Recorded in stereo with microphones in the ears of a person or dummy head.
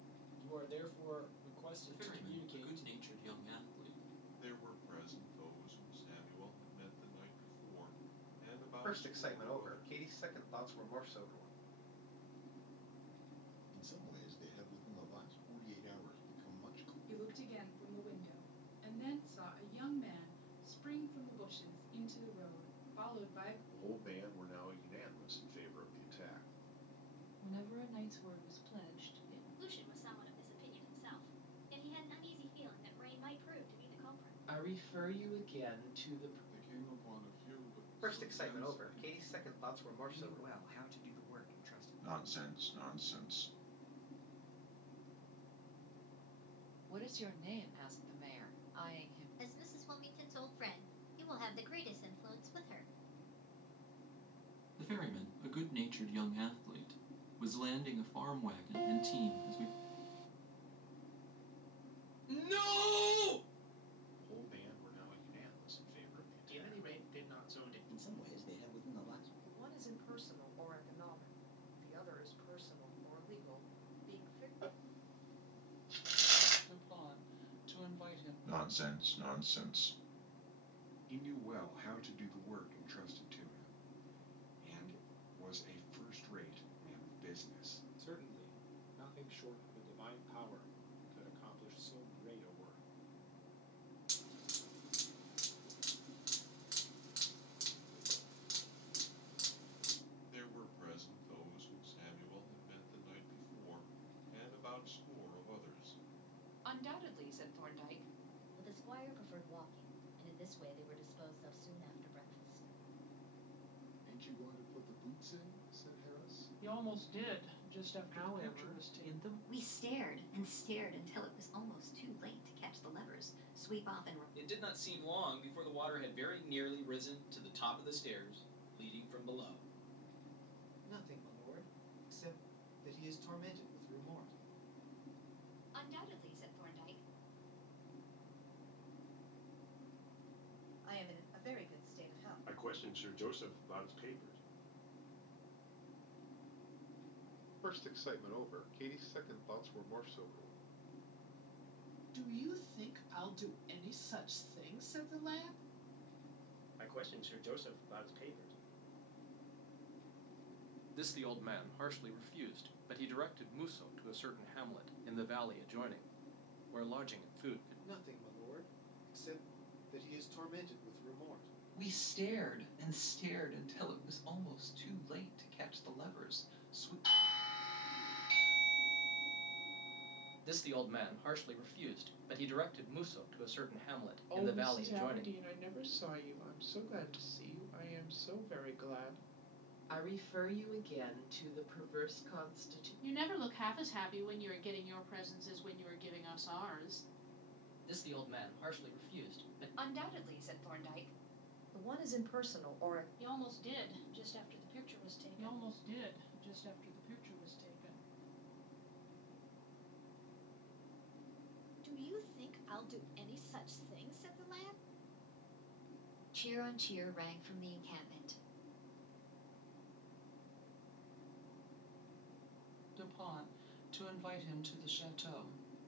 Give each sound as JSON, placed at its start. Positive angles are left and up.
{"t": 0.4, "sound": "a man speaking", "side_deg": 25, "distance_m": 1.1}
{"t": 1.9, "sound": "a man speaking", "side_deg": 55, "distance_m": 1.2}
{"t": 4.4, "sound": "a man speaking", "side_deg": 80, "distance_m": 0.6}
{"t": 8.8, "sound": "a man speaking", "side_deg": 25, "distance_m": 1.0}
{"t": 13.7, "sound": "a man speaking", "side_deg": 30, "distance_m": 1.0}
{"t": 17.1, "sound": "a woman speaking", "side_deg": 60, "distance_m": 1.1}
{"t": 23.7, "sound": "a man speaking", "side_deg": 10, "distance_m": 0.7}
{"t": 27.4, "sound": "a woman speaking", "side_deg": 60, "distance_m": 0.7}
{"t": 29.6, "sound": "a woman speaking", "side_deg": 50, "distance_m": 1.2}
{"t": 34.5, "sound": "a woman speaking", "side_deg": 45, "distance_m": 1.3}
{"t": 36.5, "sound": "a man speaking", "side_deg": 65, "distance_m": 1.3}
{"t": 38.0, "sound": "a man speaking", "side_deg": 10, "distance_m": 1.0}
{"t": 40.1, "sound": "a man speaking", "side_deg": 85, "distance_m": 0.5}
{"t": 42.0, "sound": "a man speaking", "side_deg": 0, "distance_m": 1.3}
{"t": 46.9, "sound": "a woman speaking", "side_deg": -20, "distance_m": 0.6}
{"t": 49.4, "sound": "a woman speaking", "side_deg": 80, "distance_m": 0.6}
{"t": 54.8, "sound": "a man speaking", "side_deg": -5, "distance_m": 1.4}
{"t": 58.7, "sound": "a piano", "side_deg": -15, "distance_m": 1.2}
{"t": 62.3, "sound": "a shout", "side_deg": 60, "distance_m": 0.7}
{"t": 64.2, "sound": "a man speaking", "side_deg": 50, "distance_m": 1.2}
{"t": 66.5, "sound": "a man speaking", "side_deg": 65, "distance_m": 1.1}
{"t": 67.9, "sound": "a man speaking", "side_deg": 25, "distance_m": 0.7}
{"t": 69.5, "sound": "a woman speaking", "side_deg": -50, "distance_m": 0.6}
{"t": 74.6, "sound": "crumpling", "side_deg": -70, "distance_m": 0.8}
{"t": 76.7, "sound": "a woman speaking", "side_deg": 25, "distance_m": 1.0}
{"t": 78.5, "sound": "a man speaking", "side_deg": -10, "distance_m": 1.3}
{"t": 81.1, "sound": "a man speaking", "side_deg": 0, "distance_m": 0.7}
{"t": 88.0, "sound": "a man speaking", "side_deg": -5, "distance_m": 1.3}
{"t": 94.1, "sound": "dripping", "side_deg": -20, "distance_m": 0.5}
{"t": 100.3, "sound": "a man speaking", "side_deg": 55, "distance_m": 1.2}
{"t": 106.7, "sound": "a woman speaking", "side_deg": -75, "distance_m": 0.8}
{"t": 108.6, "sound": "a woman speaking", "side_deg": -5, "distance_m": 1.2}
{"t": 114.0, "sound": "a man speaking", "side_deg": 60, "distance_m": 1.3}
{"t": 116.6, "sound": "a woman speaking", "side_deg": 20, "distance_m": 0.5}
{"t": 118.1, "sound": "a woman speaking", "side_deg": -35, "distance_m": 0.5}
{"t": 119.5, "sound": "a woman speaking", "side_deg": 70, "distance_m": 0.9}
{"t": 124.3, "sound": "a man speaking", "side_deg": 50, "distance_m": 1.0}
{"t": 130.9, "sound": "a man speaking", "side_deg": -70, "distance_m": 0.9}
{"t": 135.7, "sound": "a woman speaking", "side_deg": 60, "distance_m": 1.3}
{"t": 140.8, "sound": "a woman speaking", "side_deg": -80, "distance_m": 0.9}
{"t": 142.5, "sound": "a man speaking", "side_deg": 35, "distance_m": 0.6}
{"t": 147.6, "sound": "a man speaking", "side_deg": 40, "distance_m": 0.5}
{"t": 152.1, "sound": "a woman speaking", "side_deg": -20, "distance_m": 1.0}
{"t": 156.8, "sound": "a man speaking", "side_deg": -20, "distance_m": 0.8}
{"t": 161.0, "sound": "a man speaking", "side_deg": -60, "distance_m": 0.5}
{"t": 167.8, "sound": "a man speaking", "side_deg": 20, "distance_m": 0.6}
{"t": 171.8, "sound": "a woman speaking", "side_deg": 35, "distance_m": 1.2}
{"t": 177.0, "sound": "a doorbell", "side_deg": 25, "distance_m": 1.2}
{"t": 180.4, "sound": "a man speaking", "side_deg": -65, "distance_m": 0.8}
{"t": 184.3, "sound": "a woman speaking", "side_deg": -35, "distance_m": 0.8}
{"t": 189.9, "sound": "a woman speaking", "side_deg": 35, "distance_m": 0.9}
{"t": 193.0, "sound": "a woman speaking", "side_deg": 5, "distance_m": 0.8}
{"t": 197.9, "sound": "a man speaking", "side_deg": 40, "distance_m": 1.3}
{"t": 199.8, "sound": "a woman speaking", "side_deg": 10, "distance_m": 0.8}
{"t": 201.7, "sound": "a woman speaking", "side_deg": -60, "distance_m": 0.7}
{"t": 203.2, "sound": "a woman speaking", "side_deg": 40, "distance_m": 1.2}
{"t": 205.4, "sound": "a woman speaking", "side_deg": -5, "distance_m": 1.5}
{"t": 211.8, "sound": "a woman speaking", "side_deg": -5, "distance_m": 0.6}
{"t": 216.3, "sound": "a woman speaking", "side_deg": 75, "distance_m": 0.7}
{"t": 223.0, "sound": "a woman speaking", "side_deg": 0, "distance_m": 1.3}